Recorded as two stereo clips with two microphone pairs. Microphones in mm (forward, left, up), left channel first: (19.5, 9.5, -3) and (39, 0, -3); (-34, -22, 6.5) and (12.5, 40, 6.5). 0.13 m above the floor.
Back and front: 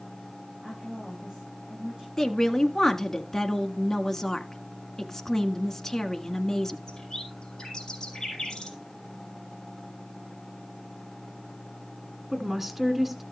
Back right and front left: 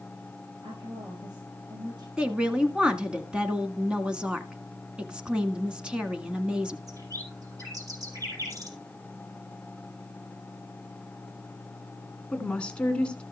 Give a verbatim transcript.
They really wanted it, that old Noah's Ark, exclaimed Miss Terry in amazement. But Mustard is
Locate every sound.
0.6 s a woman speaking: 30° left, 7 m
2.2 s a woman speaking: 110° left, 1.2 m
6.9 s a bird: 95° left, 5 m
12.3 s a woman speaking: 80° right, 1.3 m